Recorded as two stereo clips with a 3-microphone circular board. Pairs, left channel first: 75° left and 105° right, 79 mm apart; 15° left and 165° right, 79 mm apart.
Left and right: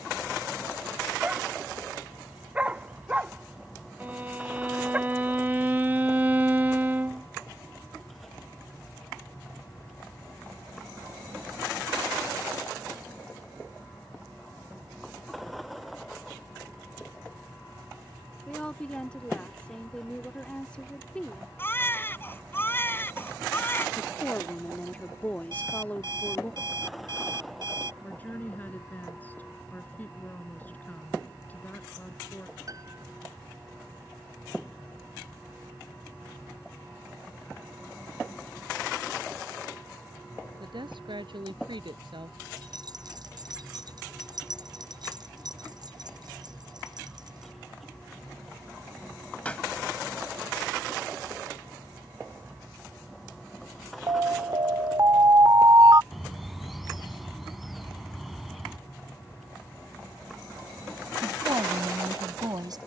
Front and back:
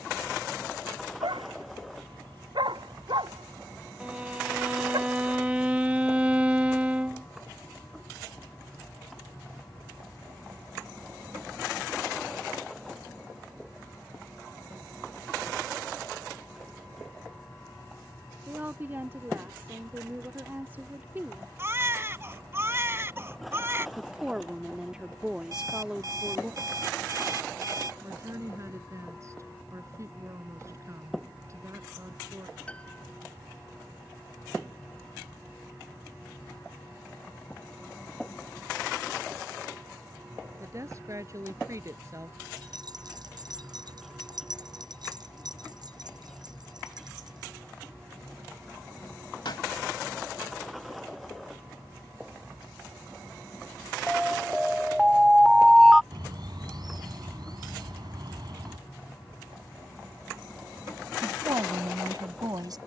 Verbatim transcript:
They all began to laugh, saying they knew what her answer would be. The poor woman and her boys followed for look. Our journey had advanced. Our feet were almost come to that odd fork. The desk gradually freed itself. The poor woman and her boys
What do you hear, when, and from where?
1.2 s a dog barking: straight behind
4.0 s a violin: 120° right
18.5 s a woman speaking: 145° left
21.6 s a baby crying: 135° left
24.0 s a woman speaking: 125° left
25.5 s an alarm clock: 120° right
28.0 s a woman speaking: 145° left
32.7 s a piano: 60° right
40.6 s a woman speaking: 115° right
42.6 s keys jangling: 135° right
49.5 s a pop: 5° left
54.1 s an alarm: 80° right
56.1 s a bird: 170° left
61.2 s a woman speaking: 135° right